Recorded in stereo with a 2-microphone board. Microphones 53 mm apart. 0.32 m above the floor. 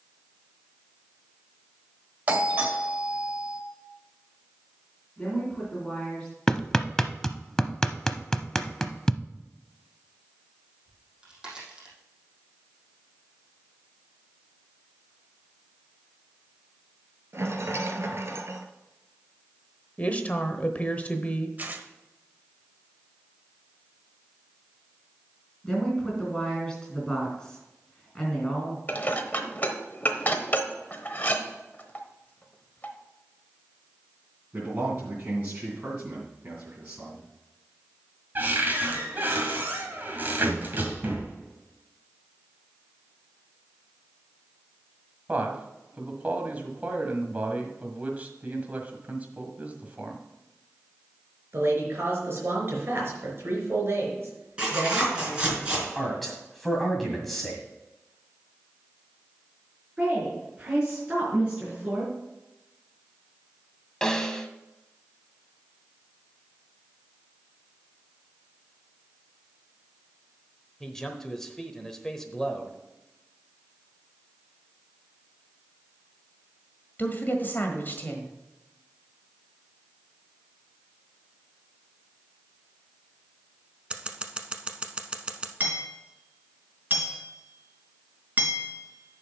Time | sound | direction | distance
2.3 | a doorbell | 30° right (ahead or behind) | 2 m
5.2 | a woman speaking | 15° left (ahead or behind) | 3 m
6.5 | hammering | 10° left (ahead or behind) | 0.6 m
10.9 | a crack | 10° right (ahead or behind) | 3.5 m
17.3 | a rattle | 60° right (ahead or behind) | 1.0 m
20.0 | a woman speaking | 30° left (ahead or behind) | 1.0 m
21.6 | tearing paper | 35° right (ahead or behind) | 1.2 m
25.6 | a woman speaking | 15° left (ahead or behind) | 4.5 m
28.9 | dishes clattering | 35° left (ahead or behind) | 1.0 m
34.5 | a man speaking | 35° right (ahead or behind) | 2.5 m
38.4 | a cupboard door | 35° right (ahead or behind) | 1.8 m
45.3 | a man speaking | 30° right (ahead or behind) | 1.5 m
51.5 | a man speaking | 45° right (ahead or behind) | 4 m
54.6 | tearing paper | 15° right (ahead or behind) | 4 m
56.0 | a man speaking | centre (ahead or behind) | 2.0 m
60.0 | a woman speaking | 20° right (ahead or behind) | 4.5 m
64.0 | a snare drum | 10° left (ahead or behind) | 0.8 m
70.8 | a man speaking | 10° left (ahead or behind) | 1.0 m
77.0 | a woman speaking | 35° left (ahead or behind) | 1.7 m
83.9 | scissors | 20° right (ahead or behind) | 0.8 m
85.6 | hammering | 40° right (ahead or behind) | 3.5 m